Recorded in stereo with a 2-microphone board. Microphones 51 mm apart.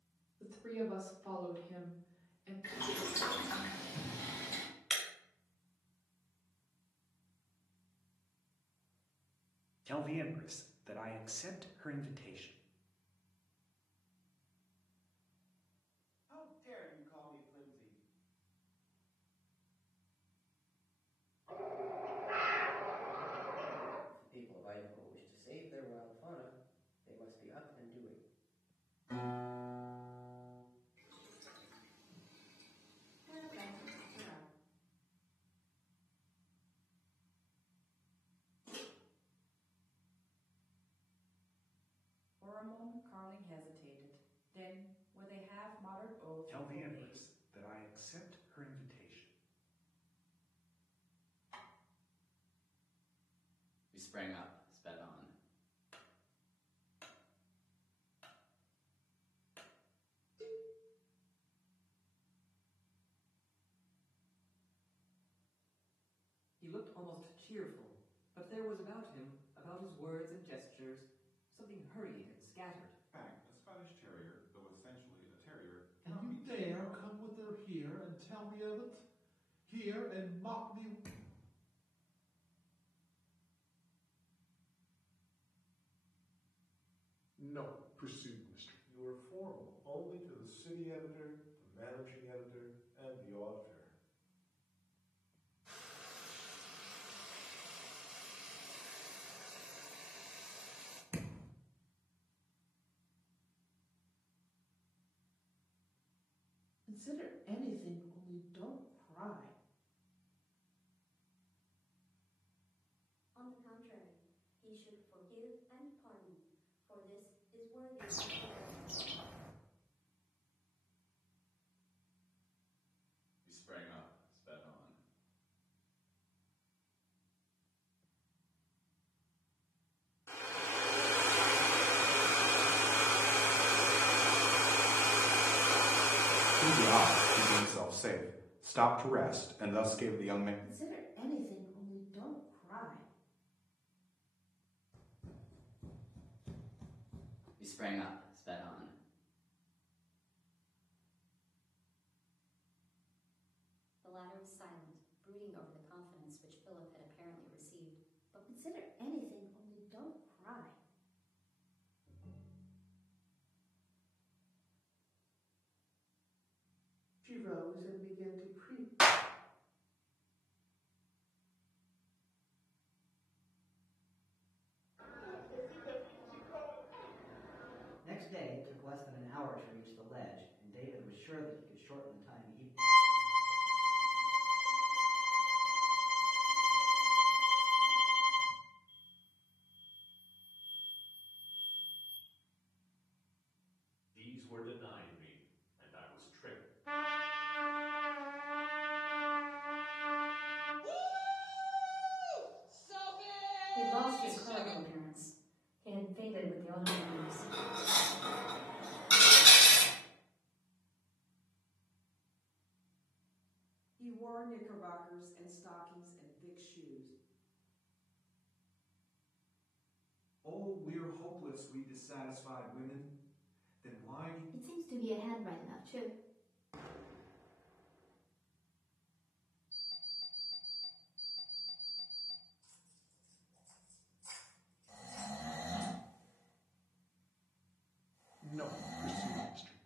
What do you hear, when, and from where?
0.4 s a woman speaking: 60° right (ahead or behind), 2 m
2.6 s boiling: 75° left (ahead or behind), 2.0 m
4.9 s breaking glass: centre (ahead or behind), 1.2 m
9.9 s a man speaking: 5° right (ahead or behind), 0.7 m
16.3 s a man speaking: 65° left (ahead or behind), 2.5 m
21.5 s a bird: 60° right (ahead or behind), 1.6 m
24.1 s a man speaking: 55° left (ahead or behind), 2.5 m
29.1 s a guitar: 65° left (ahead or behind), 2.5 m
31.0 s boiling: 80° right, 1.0 m
33.2 s a woman speaking: 55° right (ahead or behind), 1.9 m
38.7 s a microwave: 40° left (ahead or behind), 1.0 m
42.4 s a woman speaking: 50° right (ahead or behind), 1.1 m
46.5 s a man speaking: 30° left (ahead or behind), 0.9 m
51.5 s tapping: 75° right (ahead or behind), 2 m
53.9 s a man speaking: 10° left (ahead or behind), 0.9 m
55.9 s a clunk: 35° left (ahead or behind), 1.0 m
60.4 s a cowbell: 75° right (ahead or behind), 1.3 m
66.6 s a man speaking: 45° left (ahead or behind), 1.6 m
73.1 s a man speaking: 45° left (ahead or behind), 1.3 m
76.0 s a man speaking: 50° right (ahead or behind), 0.9 m
81.0 s a thud: 20° left (ahead or behind), 1.2 m
87.4 s a man speaking: 45° left (ahead or behind), 0.7 m
88.9 s a man speaking: 60° left (ahead or behind), 1.3 m
95.7 s frying: 20° right (ahead or behind), 0.6 m
101.1 s a thud: 50° right (ahead or behind), 0.5 m
106.9 s a woman speaking: 25° left (ahead or behind), 0.9 m
113.3 s a woman speaking: 45° left (ahead or behind), 2.5 m
118.0 s a bird: 25° right (ahead or behind), 0.6 m
123.5 s a man speaking: 55° left (ahead or behind), 2.5 m
130.3 s a hair dryer: 60° left (ahead or behind), 0.9 m
136.6 s a man speaking: 25° right (ahead or behind), 0.6 m
140.6 s a woman speaking: 70° left (ahead or behind), 1.7 m
144.9 s running footsteps: 60° left (ahead or behind), 1.1 m; by 147.5 s 35° right (ahead or behind), 0.9 m
147.6 s a man speaking: 5° left (ahead or behind), 0.9 m
154.0 s a woman speaking: centre (ahead or behind), 1.1 m
158.5 s a woman speaking: 35° right (ahead or behind), 0.8 m
162.1 s a ringtone: 55° left (ahead or behind), 2 m
167.2 s a woman speaking: 60° right (ahead or behind), 2.5 m
169.0 s a clap: 15° right (ahead or behind), 0.7 m
175.0 s laughter: 60° left (ahead or behind), 1.9 m
178.0 s a man speaking: 65° right (ahead or behind), 1.8 m
182.8 s a violin: 20° right (ahead or behind), 1.0 m
188.9 s an explosion: 80° right, 1.0 m
194.2 s a man speaking: 55° left (ahead or behind), 2 m
196.9 s a trumpet: 5° right (ahead or behind), 0.6 m
200.8 s a shout: 10° left (ahead or behind), 1.0 m
203.8 s a woman speaking: 75° right (ahead or behind), 2 m
206.9 s a dropped coin: 25° left (ahead or behind), 1.9 m
214.0 s a woman speaking: 30° left (ahead or behind), 1.5 m
220.4 s a man speaking: 30° left (ahead or behind), 2.5 m
224.5 s a woman speaking: 25° right (ahead or behind), 0.9 m
226.7 s an explosion: 70° right (ahead or behind), 0.7 m
229.7 s an alarm clock: 45° left (ahead or behind), 1.2 m
232.6 s tearing paper: 80° right, 2 m
234.9 s snoring: 65° left (ahead or behind), 1.5 m
238.4 s a man speaking: 10° right (ahead or behind), 0.6 m